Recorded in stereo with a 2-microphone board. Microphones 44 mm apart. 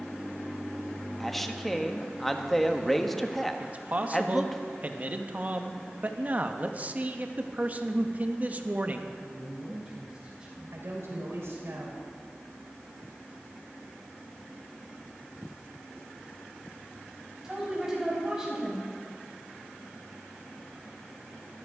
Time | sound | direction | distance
1.2 | a man speaking | 5° left (ahead or behind) | 1.0 m
3.6 | a man speaking | 35° right (ahead or behind) | 1.0 m
9.2 | a man speaking | 15° right (ahead or behind) | 6.5 m
10.7 | a man speaking | 70° right (ahead or behind) | 4 m
17.4 | a woman speaking | 15° right (ahead or behind) | 5.5 m